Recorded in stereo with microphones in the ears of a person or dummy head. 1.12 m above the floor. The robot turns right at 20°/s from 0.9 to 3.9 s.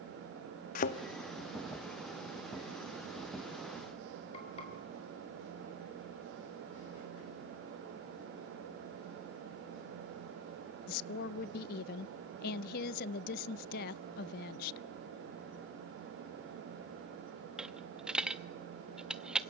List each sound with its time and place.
0.8 s a thud: 45° left (ahead or behind), 0.8 m
4.3 s frying: 40° left (ahead or behind), 4.5 m
10.9 s a woman speaking: 60° left (ahead or behind), 0.6 m
17.6 s a dropped coin: centre (ahead or behind), 0.8 m